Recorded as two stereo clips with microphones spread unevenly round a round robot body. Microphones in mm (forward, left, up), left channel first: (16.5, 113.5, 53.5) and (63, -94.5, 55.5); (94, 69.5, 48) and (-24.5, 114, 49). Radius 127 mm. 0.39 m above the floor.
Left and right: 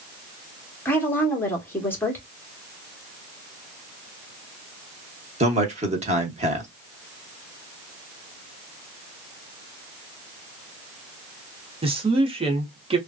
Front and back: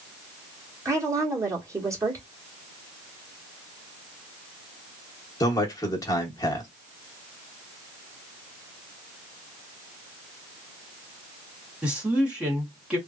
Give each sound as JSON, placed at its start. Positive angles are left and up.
{"t": 0.8, "sound": "a woman speaking", "azimuth_deg": 165, "distance_m": 1.4}
{"t": 5.4, "sound": "a man speaking", "azimuth_deg": -55, "distance_m": 1.1}
{"t": 11.8, "sound": "a man speaking", "azimuth_deg": -125, "distance_m": 1.0}